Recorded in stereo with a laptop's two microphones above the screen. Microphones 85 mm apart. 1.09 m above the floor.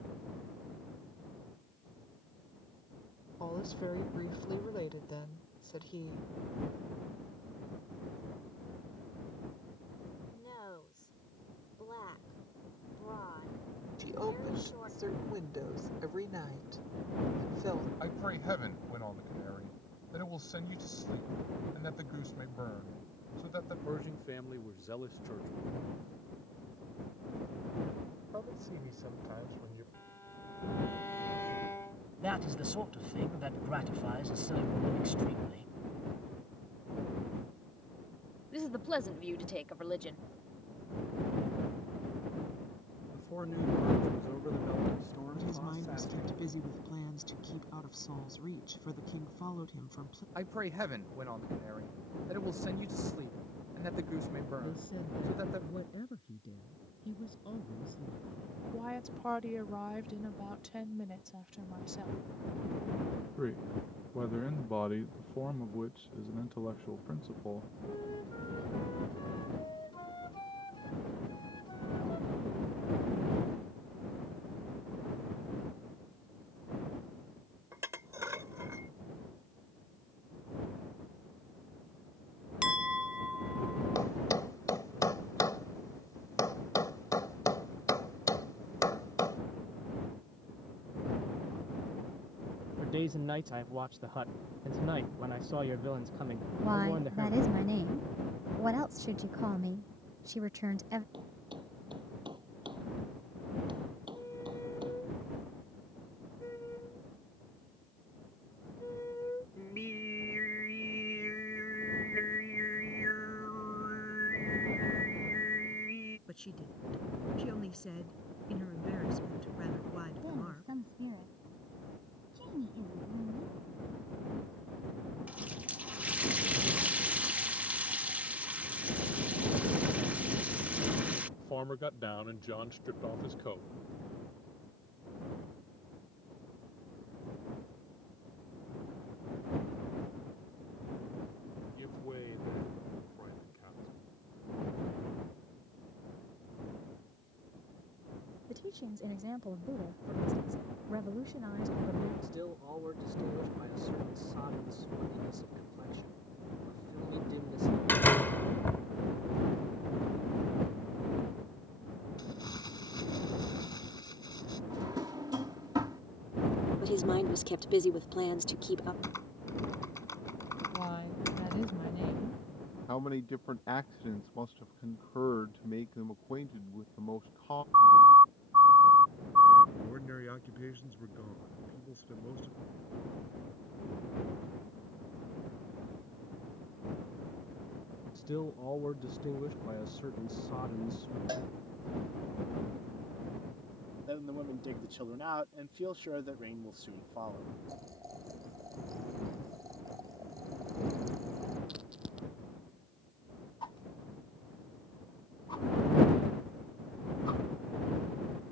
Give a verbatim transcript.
"All is very briefly related, then," said he. "Nose. Black. Broad. She opened short. certain windows every night, and felt... I pray heaven," went on the Canary, "that it will send you to sleep, and that the goose may burn, so that the..." Pershing family were zealous churchmen. "Come and see me sometimes when you're..." That is the sort of thing that gratifies a silly woman extremely. This is the pleasant view to take of religion. The forenoon march was over the belt storms. His mind was kept busy with plans to keep out of Saul's reach, for the king followed him from... I pray heaven, went on the Canary, that it will send you to sleep, and that the goose may burn, so that the... Whatever he did, he was always late. Wyatt's party arrived in about ten minutes after myself. three. Whether in the body, the form of which is an intellectual principle, days and nights I have watched the hut, and tonight, when I saw your villains coming, Why, I warned the hermit. That is my name. What else should you call me? She returned ev- But she didn't. She only said, in her embarrassment, rather wide of the mark. Some spirit. Janie isn't lonely. Farmer got down and John stripped off his coat. Give way, then, frightened captain. The teachings and example of Buddha, for instance, revolutionized the movement. Still, all were distinguished by a certain sodden swarthiness of complexion, a filmy dimness of But his mind was kept busy with plans to keep up. Why, that is my name. How many different accidents must have concurred to make them acquainted with the most common... Ordinary occupations were gone. People spent most of... Still, all were distinguished by a certain sodden sweet. Then the women dig the children out and feel sure that rain will soon follow.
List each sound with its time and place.
3.4 s a woman speaking: 70° left (ahead or behind)
10.3 s a woman speaking: 60° left (ahead or behind)
14.0 s a woman speaking: 50° right (ahead or behind)
18.0 s a man speaking: 50° left (ahead or behind)
23.9 s a man speaking: 40° left (ahead or behind)
28.3 s a man speaking: 45° right (ahead or behind)
29.9 s a violin: 30° left (ahead or behind)
32.2 s a man speaking: 15° right (ahead or behind)
38.5 s a woman speaking: 10° left (ahead or behind)
43.1 s a man speaking: 40° left (ahead or behind)
45.3 s a woman speaking: 50° left (ahead or behind)
50.4 s a man speaking: 40° right (ahead or behind)
54.6 s a woman speaking: 85° left
58.7 s a woman speaking: 10° right (ahead or behind)
63.4 s a man speaking: 10° left (ahead or behind)
67.8 s a flute: 75° left (ahead or behind)
77.7 s dishes clattering: 35° right (ahead or behind)
82.6 s a clink: 10° right (ahead or behind)
84.0 s a thud: 45° left (ahead or behind)
92.8 s a man speaking: 55° right (ahead or behind)
96.6 s a woman speaking: 40° right (ahead or behind)
101.1 s a thud: 70° right (ahead or behind)
104.1 s a squeak: 35° left (ahead or behind)
109.6 s singing: 35° left (ahead or behind)
116.3 s a woman speaking: 10° left (ahead or behind)
120.2 s a woman speaking: 65° right (ahead or behind)
125.3 s a running tap: 15° right (ahead or behind)
131.4 s a man speaking: 55° left (ahead or behind)
141.8 s a man speaking: 55° left (ahead or behind)
148.5 s a woman speaking: 45° right (ahead or behind)
152.2 s a man speaking: 55° right (ahead or behind)
157.9 s a door slam: 25° left (ahead or behind)
162.2 s crumpling: 55° left (ahead or behind)
164.7 s a drawer: 50° right (ahead or behind)
166.8 s a woman speaking: 80° left
169.0 s typing on a keyboard: 40° left (ahead or behind)
170.7 s a woman speaking: 75° left (ahead or behind)
172.9 s a man speaking: 80° left
177.7 s a siren: 65° right (ahead or behind); by 179.7 s 30° right (ahead or behind)
179.8 s a man speaking: 25° left (ahead or behind)
188.2 s a man speaking: 50° left (ahead or behind)
191.3 s a cowbell: 60° right (ahead or behind)
194.1 s a man speaking: 70° right (ahead or behind)
197.7 s boiling: 45° right (ahead or behind)
201.7 s a crack: 10° right (ahead or behind)
203.6 s a whoosh: 65° left (ahead or behind)